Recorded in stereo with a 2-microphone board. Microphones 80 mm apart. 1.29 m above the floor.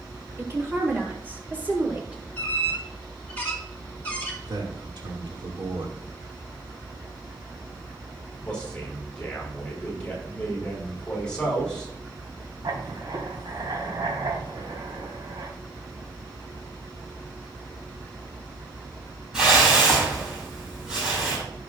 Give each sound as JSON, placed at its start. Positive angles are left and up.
{"t": 0.4, "sound": "a woman speaking", "side_deg": -35, "distance_m": 3.0}
{"t": 2.4, "sound": "a squeak", "side_deg": 25, "distance_m": 2.0}
{"t": 4.4, "sound": "a man speaking", "side_deg": -65, "distance_m": 2.5}
{"t": 8.4, "sound": "a man speaking", "side_deg": 10, "distance_m": 5.0}
{"t": 12.6, "sound": "writing", "side_deg": -60, "distance_m": 2.0}
{"t": 19.3, "sound": "a whoosh", "side_deg": -10, "distance_m": 6.0}